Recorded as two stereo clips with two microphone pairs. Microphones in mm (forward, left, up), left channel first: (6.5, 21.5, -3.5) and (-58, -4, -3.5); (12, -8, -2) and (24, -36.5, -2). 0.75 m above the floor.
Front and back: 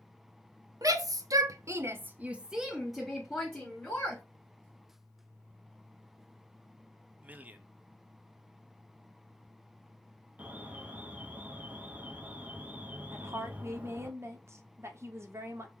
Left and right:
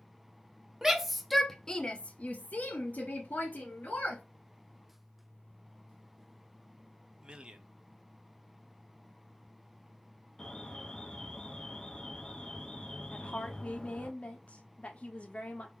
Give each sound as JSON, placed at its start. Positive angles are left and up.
{"t": 0.8, "sound": "a shout", "azimuth_deg": -140, "distance_m": 0.9}
{"t": 7.2, "sound": "a man speaking", "azimuth_deg": -105, "distance_m": 0.6}
{"t": 10.4, "sound": "an alarm", "azimuth_deg": 160, "distance_m": 1.0}
{"t": 13.1, "sound": "a woman speaking", "azimuth_deg": 160, "distance_m": 1.2}